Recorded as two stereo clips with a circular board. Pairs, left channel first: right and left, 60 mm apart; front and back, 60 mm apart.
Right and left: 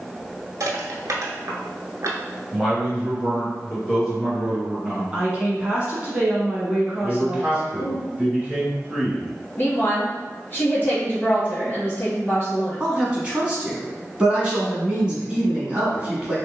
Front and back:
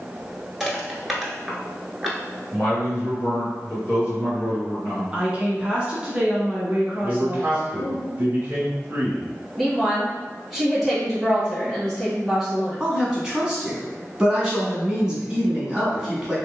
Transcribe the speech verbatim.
My wings were burnt, but those of my brother were not. I came past it today on my way across. They were captive. They became free. Meanwhile, she had taken Gibraltar and was taking Barcelona. I'll have to trust you, but I shall have means of evening up if you play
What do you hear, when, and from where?
0.6 s crushing: 95° left, 0.7 m
2.5 s a man speaking: 10° right, 2.0 m
5.1 s a woman speaking: 135° left, 1.1 m
7.0 s a man speaking: 145° left, 1.2 m
9.6 s a woman speaking: 75° right, 1.8 m
12.8 s a woman speaking: 125° left, 1.1 m